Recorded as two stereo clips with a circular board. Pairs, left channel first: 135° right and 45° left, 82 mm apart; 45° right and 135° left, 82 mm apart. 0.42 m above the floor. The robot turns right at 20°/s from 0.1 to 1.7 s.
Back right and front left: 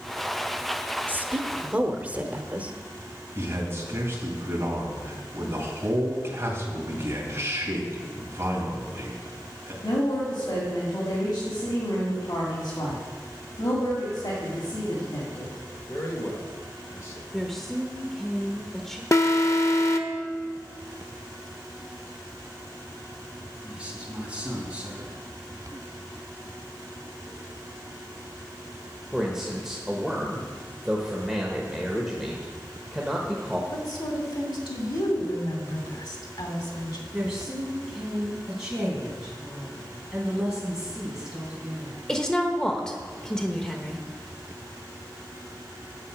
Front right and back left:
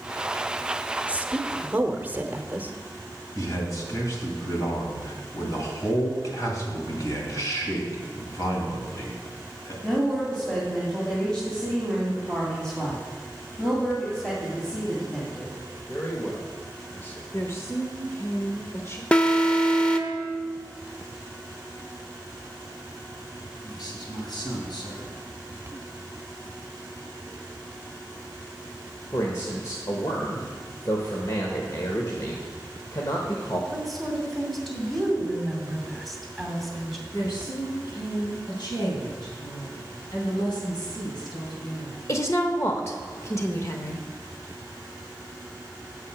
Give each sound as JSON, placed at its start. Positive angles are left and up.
{"t": 1.1, "sound": "a woman speaking", "azimuth_deg": 80, "distance_m": 0.9}
{"t": 3.4, "sound": "a man speaking", "azimuth_deg": -10, "distance_m": 2.5}
{"t": 9.8, "sound": "a woman speaking", "azimuth_deg": -125, "distance_m": 2.5}
{"t": 15.9, "sound": "a man speaking", "azimuth_deg": -95, "distance_m": 1.8}
{"t": 17.3, "sound": "a woman speaking", "azimuth_deg": -55, "distance_m": 1.0}
{"t": 19.1, "sound": "an alarm", "azimuth_deg": -115, "distance_m": 0.7}
{"t": 23.6, "sound": "a man speaking", "azimuth_deg": -30, "distance_m": 3.0}
{"t": 29.1, "sound": "a man speaking", "azimuth_deg": -40, "distance_m": 1.2}
{"t": 33.7, "sound": "a woman speaking", "azimuth_deg": -135, "distance_m": 2.5}
{"t": 37.1, "sound": "a woman speaking", "azimuth_deg": -40, "distance_m": 4.0}
{"t": 42.1, "sound": "a woman speaking", "azimuth_deg": -60, "distance_m": 0.9}